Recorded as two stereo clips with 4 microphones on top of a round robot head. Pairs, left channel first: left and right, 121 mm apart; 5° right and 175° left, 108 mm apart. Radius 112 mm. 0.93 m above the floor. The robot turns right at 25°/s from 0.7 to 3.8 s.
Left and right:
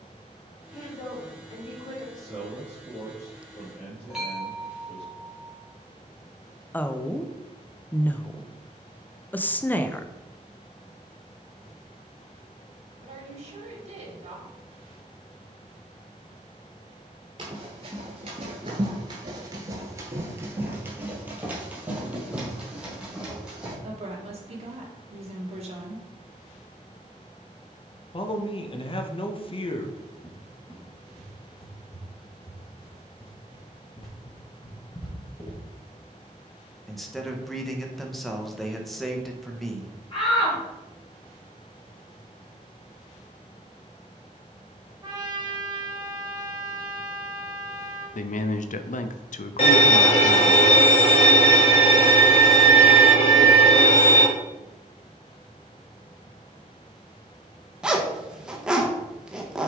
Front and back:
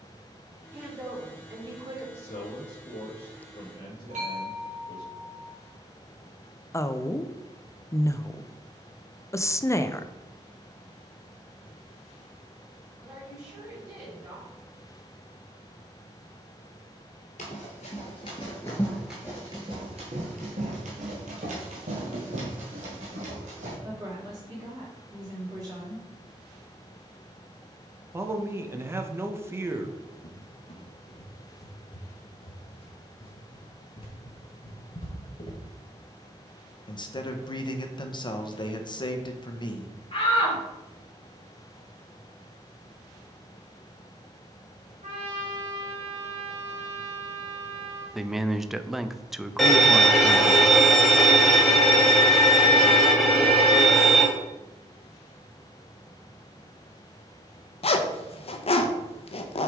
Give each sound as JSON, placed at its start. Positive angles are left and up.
{"t": 0.7, "sound": "a woman speaking", "azimuth_deg": 100, "distance_m": 3.5}
{"t": 2.1, "sound": "a man speaking", "azimuth_deg": -5, "distance_m": 1.9}
{"t": 4.1, "sound": "a bell", "azimuth_deg": -175, "distance_m": 2.0}
{"t": 6.7, "sound": "a woman speaking", "azimuth_deg": 30, "distance_m": 0.5}
{"t": 13.0, "sound": "a woman speaking", "azimuth_deg": -120, "distance_m": 2.5}
{"t": 17.4, "sound": "running footsteps", "azimuth_deg": -25, "distance_m": 1.3}
{"t": 23.8, "sound": "a woman speaking", "azimuth_deg": -125, "distance_m": 2.0}
{"t": 28.1, "sound": "a man speaking", "azimuth_deg": 115, "distance_m": 0.9}
{"t": 30.2, "sound": "a cupboard door", "azimuth_deg": 25, "distance_m": 1.2}
{"t": 36.9, "sound": "a man speaking", "azimuth_deg": 0, "distance_m": 0.9}
{"t": 40.1, "sound": "a shout", "azimuth_deg": 35, "distance_m": 2.5}
{"t": 45.0, "sound": "a trumpet", "azimuth_deg": -145, "distance_m": 1.8}
{"t": 48.1, "sound": "a man speaking", "azimuth_deg": 90, "distance_m": 0.6}
{"t": 49.6, "sound": "a violin", "azimuth_deg": 85, "distance_m": 0.8}
{"t": 57.8, "sound": "a zipper", "azimuth_deg": -10, "distance_m": 0.7}